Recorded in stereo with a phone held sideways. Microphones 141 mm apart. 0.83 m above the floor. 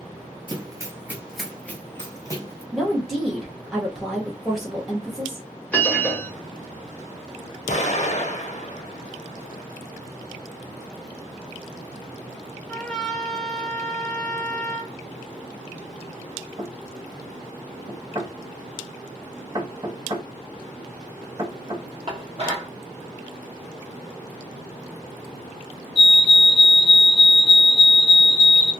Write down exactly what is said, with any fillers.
No, indeed, I replied with forcible emphasis.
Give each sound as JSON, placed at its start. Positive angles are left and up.
{"t": 0.5, "sound": "running footsteps", "side_deg": -35, "distance_m": 0.9}
{"t": 2.7, "sound": "a woman speaking", "side_deg": 0, "distance_m": 0.9}
{"t": 5.7, "sound": "a bell", "side_deg": 10, "distance_m": 0.8}
{"t": 7.7, "sound": "an explosion", "side_deg": 55, "distance_m": 0.6}
{"t": 12.7, "sound": "a trumpet", "side_deg": 5, "distance_m": 0.7}
{"t": 16.6, "sound": "knocking", "side_deg": -35, "distance_m": 0.8}
{"t": 22.1, "sound": "dishes clattering", "side_deg": -40, "distance_m": 0.9}
{"t": 25.9, "sound": "a fire alarm", "side_deg": -15, "distance_m": 1.8}